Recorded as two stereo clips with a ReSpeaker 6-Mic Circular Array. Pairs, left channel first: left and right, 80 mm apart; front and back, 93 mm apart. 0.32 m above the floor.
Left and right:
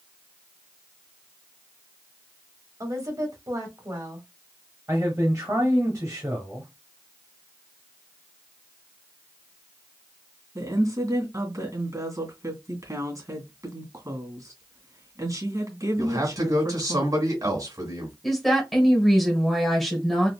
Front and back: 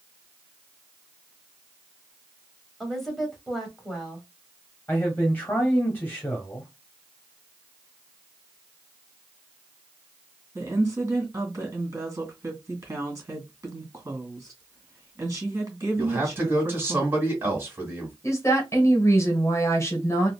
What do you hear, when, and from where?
2.8 s a woman speaking: 85° right, 1.6 m
4.9 s a man speaking: 60° right, 1.3 m
10.6 s a woman speaking: 125° right, 2 m
16.0 s a man speaking: 115° right, 2.0 m
18.2 s a woman speaking: straight ahead, 1.4 m